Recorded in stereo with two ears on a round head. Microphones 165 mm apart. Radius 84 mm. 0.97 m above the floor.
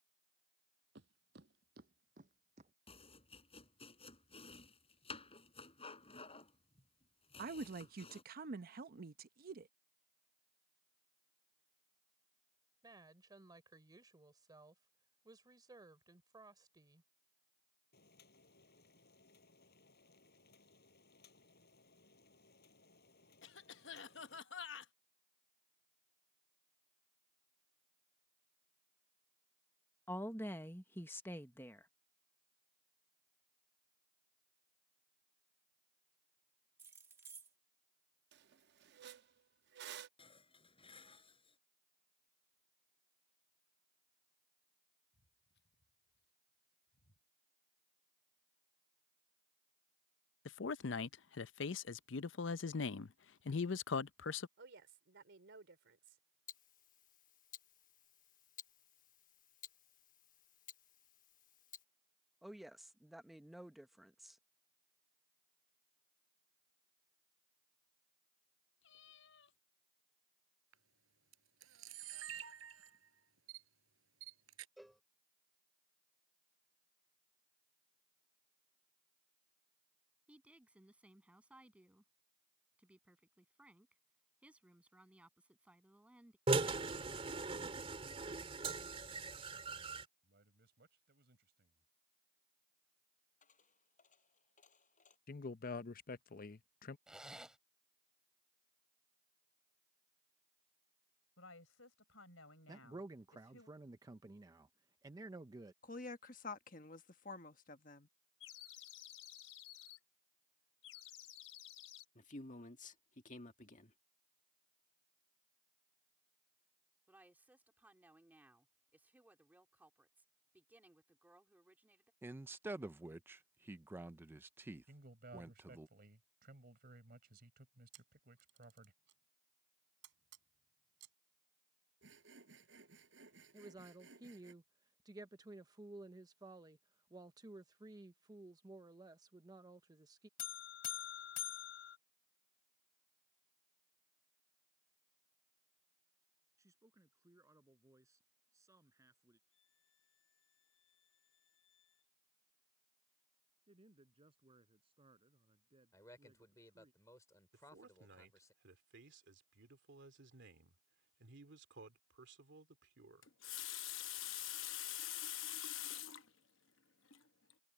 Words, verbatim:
I would like you to come and help me to eat it. Madge, unlike her usual self, was reserved and frosty. All day he stayed there. The fourth knight had a face as beautiful as his name, and he was called Percival. Oh yes, that made no difference. Oh yes, that made no difference. He digs in the same house I do. To be perfectly frank, his rooms were on the opposite side of the landing. You might have missed much that was interesting. Jingle bowed respectfully. Trim. What I insist upon knowing now. That Brogan crowd's who... running the company now, and they're no good. Kolya Krasotkin was the foremost of them. In a few moments, he came up again. What I insist upon knowing now is who are the real culprits, beginning with the girl who originated the... Instead of which, he grounded his teeth, Jingle bowed went to the... trembled very much as he took Mister Pickwick's proffered. It was idle, he knew, to get between a fool and his folly, while two or three fools more or less would not alter the scheme. She spoke in a clear, audible voice, some half-witted. It ended just where it had started, on a dead... I reckon 'twould be about the most unprofitable conversation. The fourth knight had a face as beautiful as his name, and he was called Percival the Pure.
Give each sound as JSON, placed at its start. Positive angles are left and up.
{"t": 0.9, "sound": "footsteps", "side_deg": -65}
{"t": 2.9, "sound": "chopping", "side_deg": 35}
{"t": 7.4, "sound": "a woman speaking", "side_deg": -55}
{"t": 12.8, "sound": "a woman speaking", "side_deg": -20}
{"t": 17.9, "sound": "boiling", "side_deg": 60}
{"t": 23.4, "sound": "a cough", "side_deg": 70}
{"t": 30.1, "sound": "a woman speaking", "side_deg": 10}
{"t": 36.8, "sound": "keys jangling", "side_deg": -15}
{"t": 38.3, "sound": "a squeak", "side_deg": -65}
{"t": 40.2, "sound": "dishes clattering", "side_deg": 30}
{"t": 45.1, "sound": "footsteps", "side_deg": 65}
{"t": 50.5, "sound": "a man speaking", "side_deg": 70}
{"t": 54.6, "sound": "a woman speaking", "side_deg": -70}
{"t": 56.5, "sound": "ticking", "side_deg": 45}
{"t": 62.4, "sound": "a woman speaking", "side_deg": 0}
{"t": 68.8, "sound": "a cat meowing", "side_deg": 75}
{"t": 70.7, "sound": "a camera shutter", "side_deg": -75}
{"t": 74.8, "sound": "a cowbell", "side_deg": 0}
{"t": 80.3, "sound": "a woman speaking", "side_deg": -5}
{"t": 86.5, "sound": "a drill", "side_deg": -30}
{"t": 90.2, "sound": "a man speaking", "side_deg": -55}
{"t": 93.4, "sound": "a dropped coin", "side_deg": 45}
{"t": 95.3, "sound": "a man speaking", "side_deg": 50}
{"t": 97.1, "sound": "a zipper", "side_deg": -5}
{"t": 101.4, "sound": "a woman speaking", "side_deg": 80}
{"t": 102.7, "sound": "a man speaking", "side_deg": -20}
{"t": 105.8, "sound": "a woman speaking", "side_deg": 45}
{"t": 108.4, "sound": "a bird", "side_deg": 80}
{"t": 112.2, "sound": "a man speaking", "side_deg": 45}
{"t": 117.1, "sound": "a woman speaking", "side_deg": -10}
{"t": 122.2, "sound": "a man speaking", "side_deg": -10}
{"t": 124.9, "sound": "a man speaking", "side_deg": -50}
{"t": 127.9, "sound": "a camera shutter", "side_deg": -75}
{"t": 132.0, "sound": "sawing", "side_deg": -70}
{"t": 133.5, "sound": "a woman speaking", "side_deg": -20}
{"t": 140.4, "sound": "a buzzer", "side_deg": 70}
{"t": 146.6, "sound": "a man speaking", "side_deg": -15}
{"t": 149.5, "sound": "a violin", "side_deg": 80}
{"t": 153.7, "sound": "a man speaking", "side_deg": -30}
{"t": 155.9, "sound": "a man speaking", "side_deg": 15}
{"t": 157.5, "sound": "a man speaking", "side_deg": -70}
{"t": 163.2, "sound": "a running tap", "side_deg": 80}